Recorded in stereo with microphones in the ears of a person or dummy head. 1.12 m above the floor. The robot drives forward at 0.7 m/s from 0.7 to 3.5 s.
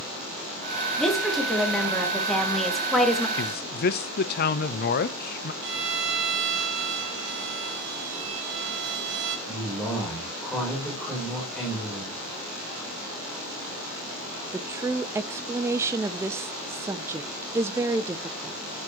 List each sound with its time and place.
1.0 s a woman speaking: centre (ahead or behind), 3 m; by 3.3 s 5° left (ahead or behind), 1.6 m
3.4 s a man speaking: 50° left (ahead or behind), 0.7 m
5.6 s a violin: 65° right (ahead or behind), 1.1 m
9.5 s a man speaking: 5° left (ahead or behind), 4 m
14.5 s a woman speaking: 15° right (ahead or behind), 0.5 m